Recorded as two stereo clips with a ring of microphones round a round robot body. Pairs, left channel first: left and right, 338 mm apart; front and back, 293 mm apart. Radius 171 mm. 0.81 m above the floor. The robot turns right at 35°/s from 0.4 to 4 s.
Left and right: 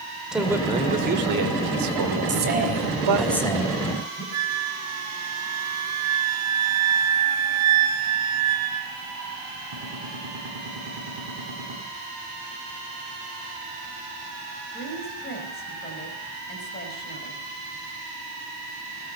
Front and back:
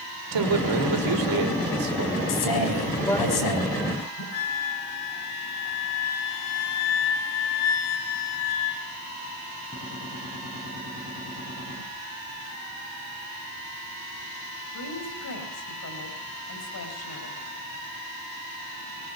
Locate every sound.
0.3 s a man speaking: straight behind, 2.5 m; by 3.3 s 75° right, 2.5 m
2.3 s a man speaking: 30° right, 5.5 m; by 4.2 s 25° left, 5.5 m
4.3 s a flute: 45° right, 3 m
9.7 s a gunshot: 70° right, 8 m
14.7 s a woman speaking: 30° left, 5 m